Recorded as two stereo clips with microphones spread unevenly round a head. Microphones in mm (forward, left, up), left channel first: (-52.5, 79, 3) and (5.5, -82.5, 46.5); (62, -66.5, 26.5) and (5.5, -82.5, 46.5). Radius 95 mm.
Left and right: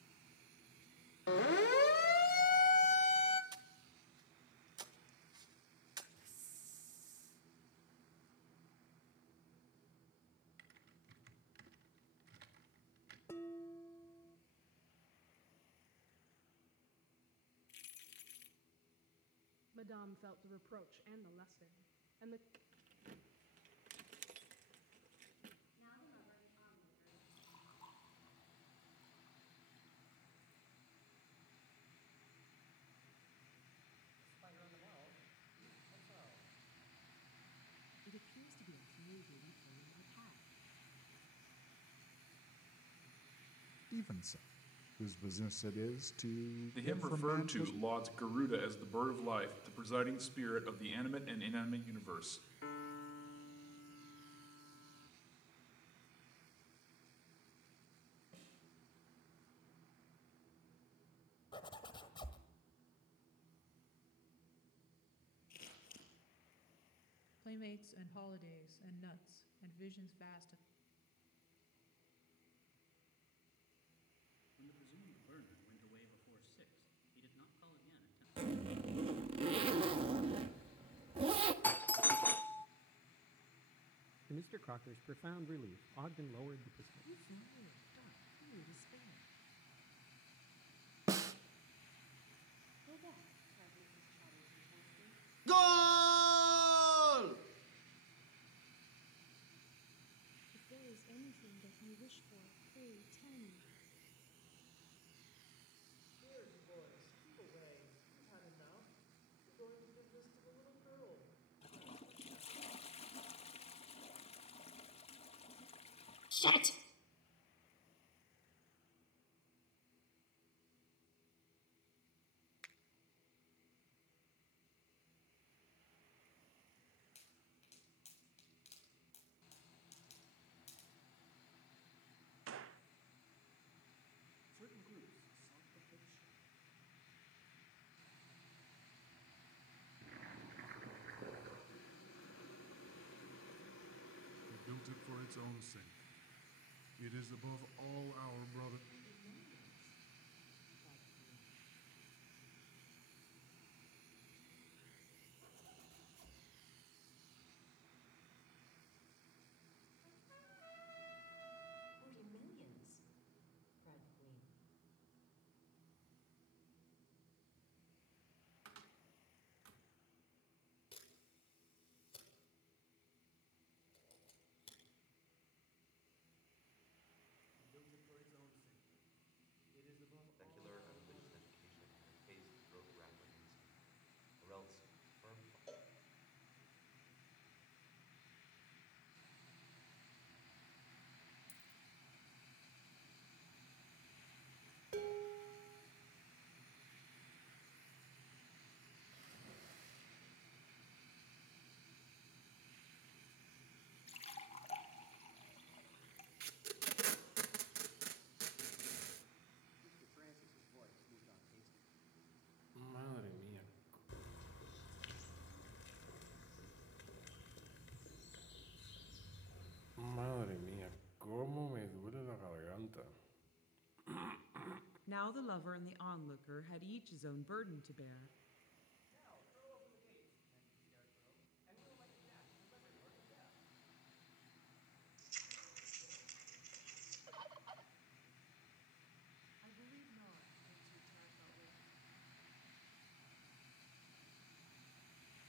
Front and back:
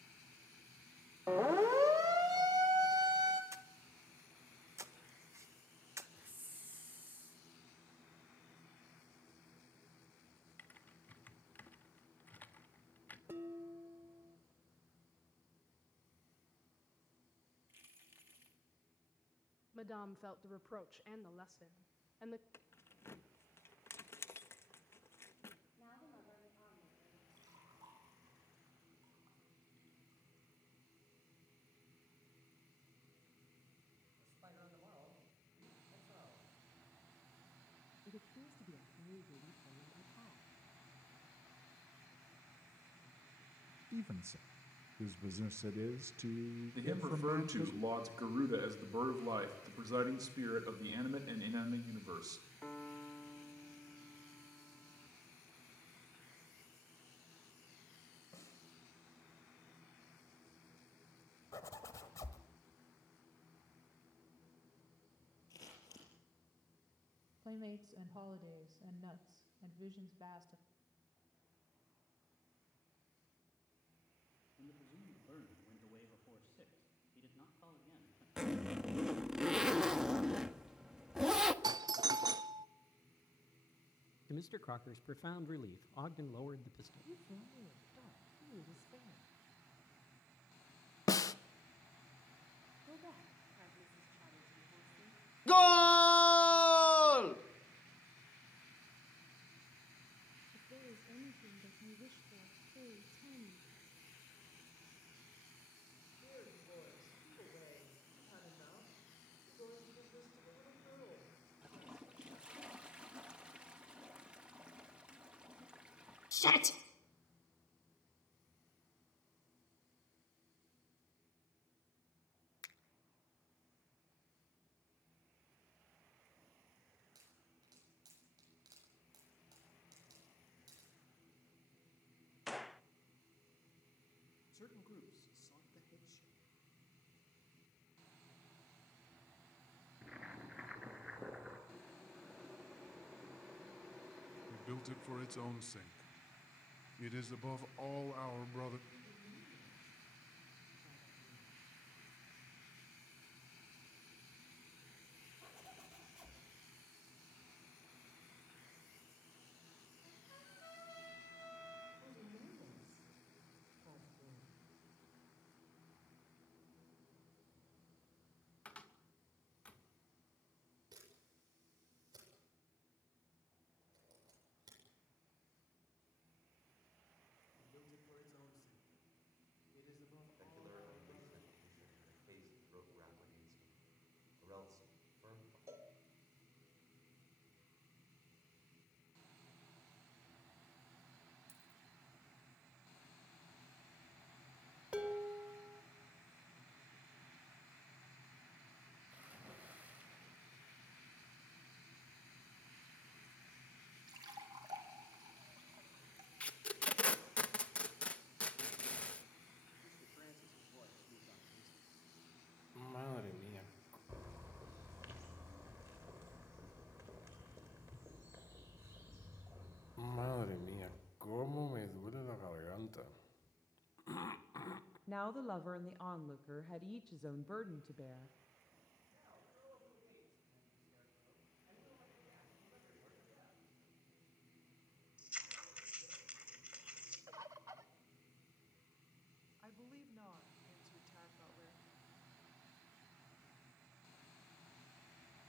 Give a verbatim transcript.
Madame felt the reproach and the lesson, and the... Now the lover is onward. The spider on the wall? What's up? It appears to be a very baby playing a cat. Stevenson, whose business it is to... The hymn referred to lauds Garuda as the bird of life, the presiding spirit of the animate and inanimate universe. Playmates and holidays and nuts and visions vast. When the presumed Vernon went away before six, he did not call again. To Mister Crocker's profound relief, Ogden lowered the pistol. You feel weird, dark, you despair. Go back, cried Missus Chatterton hoarsely. Goal! If there is anything that you wish for, pray tell me. Boys, keep away. You've had enough. You're going to give this to the little girl. Shut! Certain groups sought the picture. We built it for its own sake. It is above all our brother. Secular and religious education at a pace that broke rapid instinct, or else firm. Madre mía. Madre mía, cómo me duele la garganta. Now the lover and the onlooker had each his own burden to bear. I believe not, answered Tag Butler.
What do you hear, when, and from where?
1.3 s a siren: 120° left, 2 m; by 3.4 s 165° left, 2.5 m
3.5 s breathing: 135° right, 1.9 m
6.2 s a hiss: 110° right, 3 m
10.6 s typing on a keyboard: 50° right, 1.9 m
13.3 s dishes clattering: 165° right, 1.0 m
17.7 s keys jangling: 135° left, 1.6 m
19.7 s a woman speaking: 80° right, 1.0 m
22.5 s keys jangling: 35° right, 1.5 m
25.8 s a woman speaking: 90° left, 5 m
27.3 s a splash: 175° left, 6 m
34.2 s a man speaking: 140° right, 8.5 m
38.0 s a woman speaking: 95° left, 1.4 m
43.9 s a man speaking: 170° right, 0.9 m
46.8 s a man speaking: 160° right, 3.5 m
52.6 s a piano: 115° left, 0.6 m
58.3 s a snare drum: 20° right, 5 m
61.5 s a zipper: 40° left, 1.5 m
65.5 s scissors: 65° left, 7 m
67.4 s a woman speaking: 140° left, 2 m
74.6 s a man speaking: 90° left, 3.5 m
78.4 s a zipper: 105° right, 1.4 m
81.6 s a doorbell: 175° right, 0.8 m
84.3 s a man speaking: straight ahead, 0.8 m
87.0 s a woman speaking: 105° left, 1.8 m
91.1 s a snare drum: 5° left, 0.9 m
92.8 s a woman speaking: 120° right, 3.5 m
95.5 s a shout: 55° right, 1.6 m
100.5 s a woman speaking: 165° left, 2 m
106.2 s a woman speaking: 40° left, 6 m
111.6 s a toilet flushing: 165° left, 1.1 m
116.3 s a shout: 45° left, 1.4 m
122.6 s a finger snap: 15° left, 0.8 m
127.2 s a pop: 160° left, 7.5 m
132.5 s a gunshot: 75° right, 0.7 m
134.5 s a man speaking: 10° left, 3.5 m
140.0 s boiling: 90° right, 5 m
141.7 s boiling: 115° left, 1.8 m
144.5 s a man speaking: 65° right, 1.4 m
148.9 s a woman speaking: straight behind, 5.5 m
155.4 s a zipper: 95° right, 4.5 m
160.0 s a trumpet: 35° left, 9 m
162.0 s a woman speaking: 160° left, 6 m
168.7 s a cupboard door: 55° right, 3 m
170.9 s a camera shutter: 170° left, 8 m
177.6 s a man speaking: 10° left, 5.5 m
180.4 s a man speaking: 155° right, 8.5 m
185.7 s a cowbell: 155° right, 2.5 m
191.5 s a dropped coin: 165° right, 2 m
194.9 s dishes clattering: 100° right, 4.5 m
199.1 s a splash: 110° right, 6.5 m
204.1 s a splash: 165° left, 2.5 m
206.4 s tape being pulled: 60° right, 1.4 m
209.8 s a man speaking: 5° left, 4 m
212.8 s a cough: 50° right, 2.5 m
214.1 s a bird: 125° left, 3 m
220.0 s a cough: 10° left, 1.9 m
225.1 s a woman speaking: 105° left, 1.0 m
229.1 s a man speaking: 165° right, 9.5 m
235.2 s scissors: 105° right, 4 m
237.3 s a bird: 135° right, 1.5 m
239.6 s a woman speaking: 95° right, 3.5 m